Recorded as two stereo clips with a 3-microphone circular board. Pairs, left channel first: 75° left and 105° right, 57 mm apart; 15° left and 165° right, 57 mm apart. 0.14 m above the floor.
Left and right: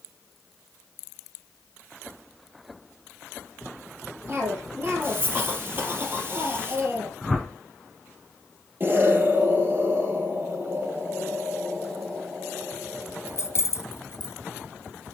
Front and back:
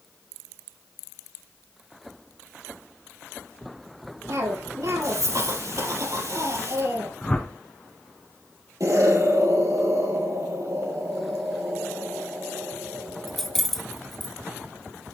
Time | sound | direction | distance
4.3 | a cough | 155° right | 4 m
7.2 | a whoosh | 15° right | 1.6 m
8.8 | an explosion | 155° right | 3 m
13.3 | keys jangling | 100° left | 1.7 m